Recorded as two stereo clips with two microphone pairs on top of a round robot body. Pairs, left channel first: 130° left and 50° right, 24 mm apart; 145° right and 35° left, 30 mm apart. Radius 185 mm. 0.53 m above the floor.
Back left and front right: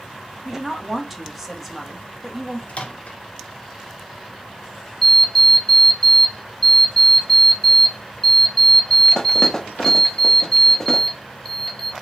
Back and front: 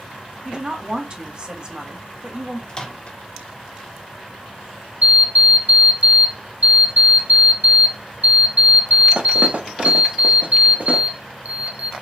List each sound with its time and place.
0.5 s a woman speaking: 35° left, 1.0 m
2.7 s a microwave: 150° left, 0.6 m
5.0 s an alarm clock: 60° left, 0.7 m